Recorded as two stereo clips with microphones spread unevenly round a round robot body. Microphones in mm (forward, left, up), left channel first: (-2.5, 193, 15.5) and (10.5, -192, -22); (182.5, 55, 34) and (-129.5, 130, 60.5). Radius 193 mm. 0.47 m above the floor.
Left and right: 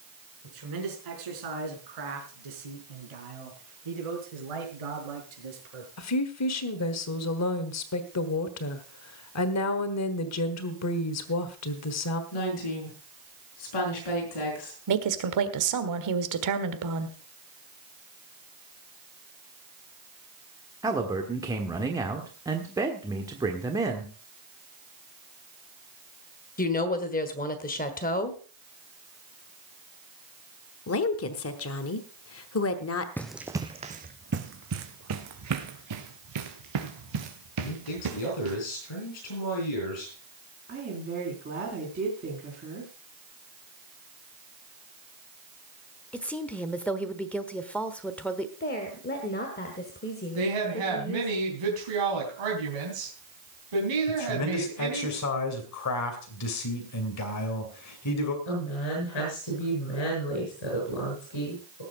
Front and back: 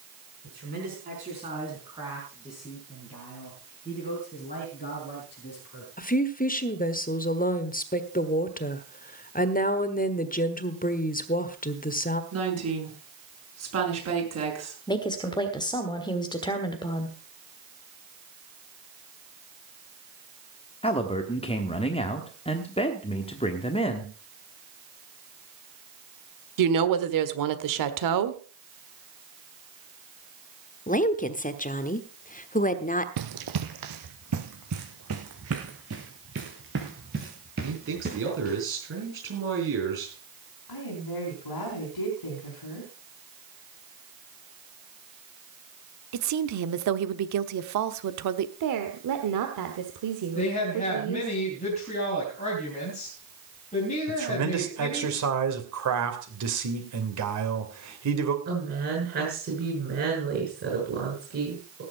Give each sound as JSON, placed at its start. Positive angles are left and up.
{"t": 0.4, "sound": "a man speaking", "azimuth_deg": -130, "distance_m": 5.0}
{"t": 6.0, "sound": "a woman speaking", "azimuth_deg": 45, "distance_m": 1.4}
{"t": 12.3, "sound": "a woman speaking", "azimuth_deg": 125, "distance_m": 6.0}
{"t": 14.9, "sound": "a woman speaking", "azimuth_deg": -85, "distance_m": 1.5}
{"t": 20.8, "sound": "a man speaking", "azimuth_deg": -35, "distance_m": 1.4}
{"t": 26.6, "sound": "a woman speaking", "azimuth_deg": 160, "distance_m": 1.5}
{"t": 30.9, "sound": "a woman speaking", "azimuth_deg": 40, "distance_m": 1.1}
{"t": 33.2, "sound": "running footsteps", "azimuth_deg": 175, "distance_m": 0.8}
{"t": 37.6, "sound": "a man speaking", "azimuth_deg": 120, "distance_m": 8.5}
{"t": 40.7, "sound": "a woman speaking", "azimuth_deg": -20, "distance_m": 3.5}
{"t": 46.1, "sound": "a woman speaking", "azimuth_deg": -175, "distance_m": 1.0}
{"t": 48.6, "sound": "a woman speaking", "azimuth_deg": 160, "distance_m": 1.5}
{"t": 50.4, "sound": "a woman speaking", "azimuth_deg": -85, "distance_m": 4.0}
{"t": 54.1, "sound": "a man speaking", "azimuth_deg": 140, "distance_m": 2.5}
{"t": 58.5, "sound": "a woman speaking", "azimuth_deg": 120, "distance_m": 7.5}